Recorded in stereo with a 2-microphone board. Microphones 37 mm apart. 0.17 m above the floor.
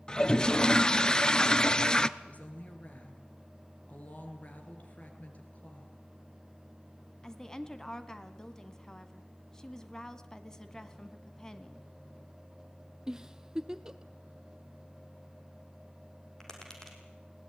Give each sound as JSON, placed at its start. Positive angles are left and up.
{"t": 0.1, "sound": "a toilet flushing", "side_deg": 20, "distance_m": 0.6}
{"t": 2.2, "sound": "a woman speaking", "side_deg": 40, "distance_m": 3.5}
{"t": 7.2, "sound": "a woman speaking", "side_deg": 15, "distance_m": 1.2}
{"t": 13.1, "sound": "a giggle", "side_deg": -15, "distance_m": 0.7}
{"t": 16.4, "sound": "tapping", "side_deg": 15, "distance_m": 3.5}